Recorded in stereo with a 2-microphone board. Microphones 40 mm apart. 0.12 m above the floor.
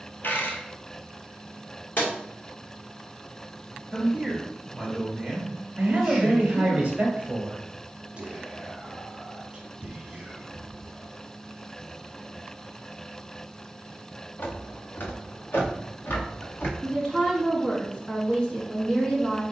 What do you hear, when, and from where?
0.2 s a dropped coin: 60° left (ahead or behind), 0.9 m
2.0 s a drawer: 50° left (ahead or behind), 2 m
3.9 s a man speaking: centre (ahead or behind), 1.5 m
5.8 s a man speaking: 25° right (ahead or behind), 1.4 m
8.2 s whispering: 25° right (ahead or behind), 1.4 m
14.4 s footsteps: 50° left (ahead or behind), 0.8 m; by 16.7 s 65° left (ahead or behind), 2.5 m
16.8 s a woman speaking: 15° left (ahead or behind), 1.1 m